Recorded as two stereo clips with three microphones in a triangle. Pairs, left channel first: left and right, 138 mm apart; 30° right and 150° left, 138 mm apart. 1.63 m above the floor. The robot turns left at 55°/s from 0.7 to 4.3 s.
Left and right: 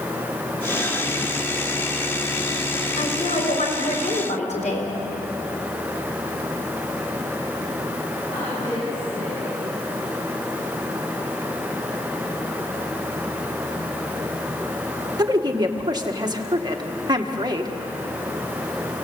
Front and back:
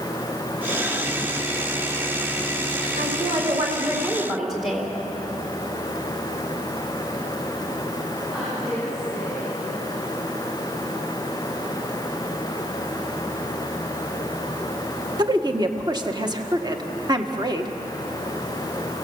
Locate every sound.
3.0 s a woman speaking: 135° left, 4.5 m; by 5.0 s 60° left, 4.5 m
8.3 s a woman speaking: 65° left, 9.5 m
15.2 s a woman speaking: 150° right, 1.7 m